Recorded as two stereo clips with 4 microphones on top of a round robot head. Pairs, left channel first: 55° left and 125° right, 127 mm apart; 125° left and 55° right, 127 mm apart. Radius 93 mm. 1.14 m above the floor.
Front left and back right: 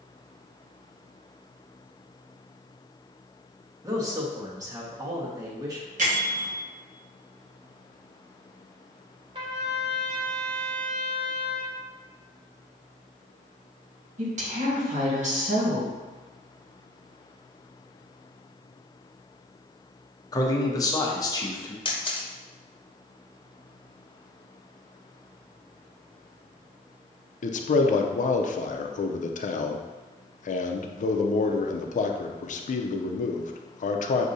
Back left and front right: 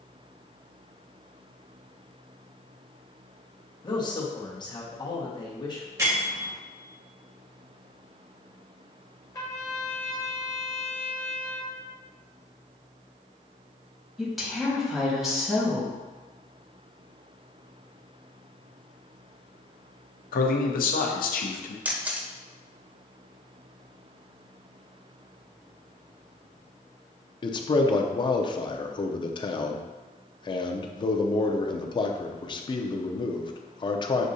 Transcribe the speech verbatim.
Those silkworms have all that they wish for. You terrified us so. Carlene the size, chieftain. It spread like wildfire over the town, and though the mortar and the placard were speedily removed, our triumph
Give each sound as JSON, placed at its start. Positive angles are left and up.
{"t": 3.8, "sound": "a man speaking", "azimuth_deg": 175, "distance_m": 1.3}
{"t": 6.0, "sound": "a bell", "azimuth_deg": -120, "distance_m": 1.3}
{"t": 9.3, "sound": "a trumpet", "azimuth_deg": -170, "distance_m": 0.6}
{"t": 14.2, "sound": "a woman speaking", "azimuth_deg": -145, "distance_m": 1.6}
{"t": 20.3, "sound": "a man speaking", "azimuth_deg": 120, "distance_m": 0.7}
{"t": 21.9, "sound": "a camera shutter", "azimuth_deg": 20, "distance_m": 0.8}
{"t": 27.4, "sound": "a man speaking", "azimuth_deg": 70, "distance_m": 0.5}